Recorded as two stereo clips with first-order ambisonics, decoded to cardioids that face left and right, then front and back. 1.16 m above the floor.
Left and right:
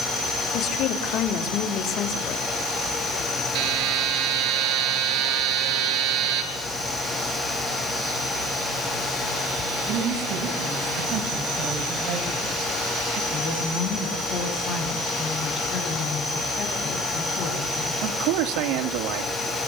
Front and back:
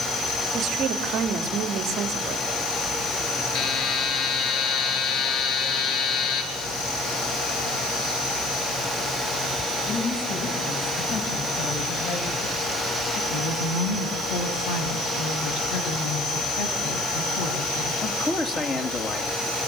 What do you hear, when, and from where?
0.5 s a woman speaking: 130° left, 2.5 m
3.5 s a buzzer: 45° right, 8.5 m
9.9 s a woman speaking: 40° right, 9.5 m
13.3 s a woman speaking: 35° left, 8 m
18.0 s a man speaking: 70° right, 2.5 m